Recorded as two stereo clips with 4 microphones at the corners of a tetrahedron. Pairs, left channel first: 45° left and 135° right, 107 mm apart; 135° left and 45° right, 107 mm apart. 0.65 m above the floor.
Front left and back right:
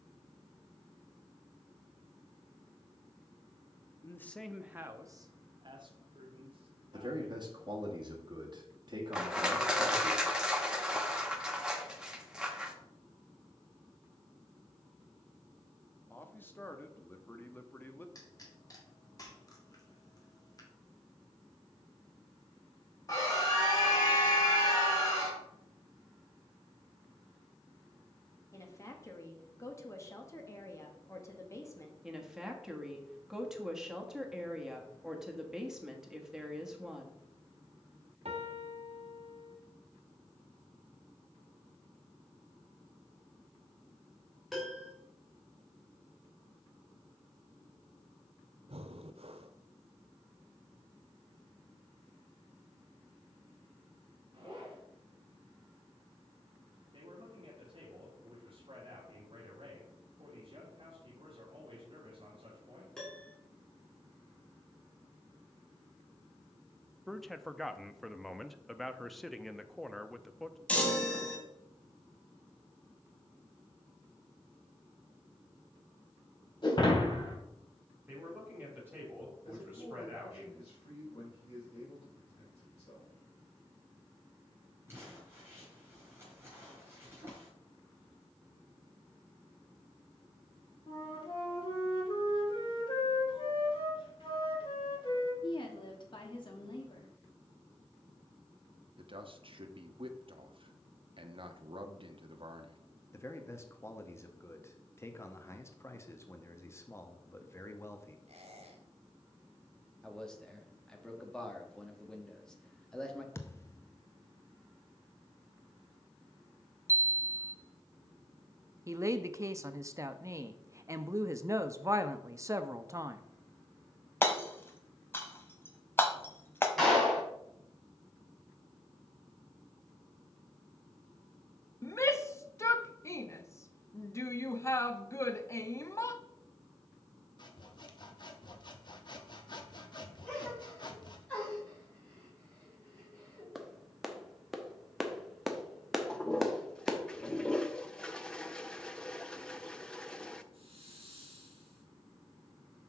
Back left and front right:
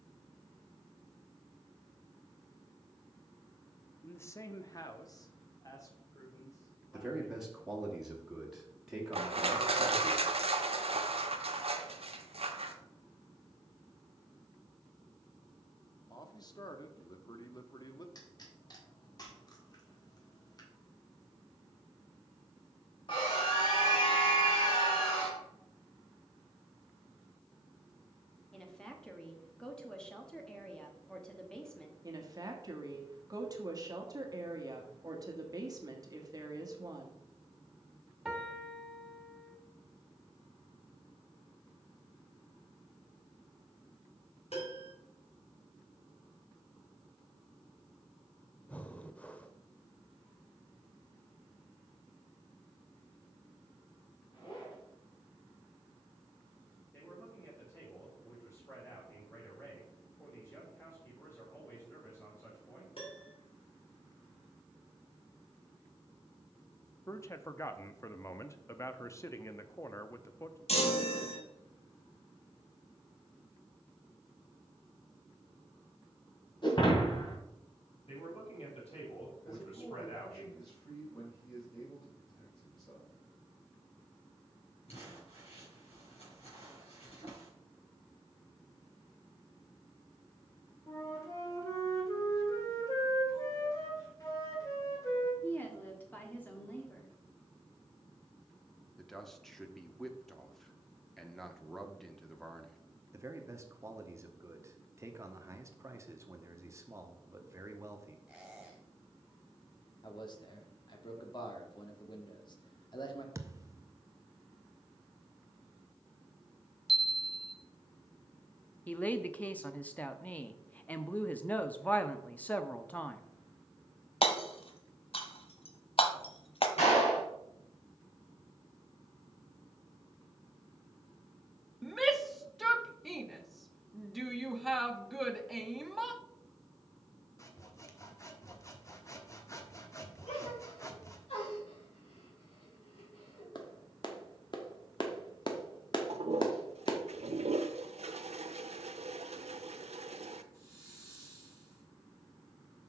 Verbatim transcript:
In the same house, asked Prudence, the very best qualities of good take on off he started, lipperty lipperty lip. In a factory, go to a shelter area or to the basement. In a factory, go to a shelter area or to the basement if there is one. Spread out in great array, for these young housekeepers are always nervous on such points. Scrooge had forgotten for the moment about her sitting in the corner with the foot. They were looking at the table, which was spread out. Is free when he is able to protect himself. He had lived by his own labor. The dust should be whipped off and not rubbed into the varnish. The very best qualities of good take on the highest prices when there is a small but very wealthy. I was there. I broke a bar of one of the windows. I left my... He laid the case on his stout knee and blew his nose violently several times. Mister Penis, do you have good aim?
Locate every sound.
4.0 s a man speaking: 85° left, 0.6 m; by 7.5 s 165° right, 2 m
6.9 s a man speaking: 130° right, 1.5 m
9.1 s crushing: 55° right, 1.0 m
16.1 s a man speaking: 110° left, 0.9 m
18.1 s a pop: 95° left, 1.7 m
23.1 s a scream: 100° left, 1.9 m
28.5 s a woman speaking: 60° left, 1.2 m
32.0 s a woman speaking: 55° right, 1.3 m
38.2 s a piano: 130° right, 1.3 m
44.5 s a piano: 135° left, 3 m
48.7 s breathing: 150° right, 0.6 m
54.3 s a zipper: straight behind, 3 m
56.9 s a man speaking: 160° right, 2.5 m
63.0 s a piano: 125° left, 2.5 m
67.1 s a man speaking: 135° left, 0.5 m
70.7 s a chime: 120° left, 1.5 m
76.6 s breaking glass: 90° left, 2.5 m
78.1 s a man speaking: 155° left, 4 m
79.5 s a man speaking: 80° left, 2.5 m
84.9 s crumpling: 155° left, 4.5 m
90.9 s a flute: 80° left, 1.9 m
95.4 s a woman speaking: 70° left, 1.3 m
99.0 s a man speaking: 140° right, 0.8 m
103.1 s a man speaking: 5° right, 0.9 m
108.3 s a squeak: 125° right, 1.8 m
110.0 s a man speaking: 125° left, 1.3 m
113.3 s a thud: straight ahead, 0.7 m
116.9 s a chime: 135° right, 0.6 m
118.9 s a woman speaking: 165° right, 0.6 m
124.2 s hammering: 110° left, 0.9 m
126.8 s a clap: 130° left, 4 m
131.8 s a shout: 45° left, 0.5 m
137.4 s sawing: 80° left, 0.9 m
140.3 s a gasp: 120° left, 3 m
143.6 s a clap: 140° left, 1.1 m
146.1 s a toilet flushing: 35° right, 0.5 m
150.5 s a hiss: 160° right, 3 m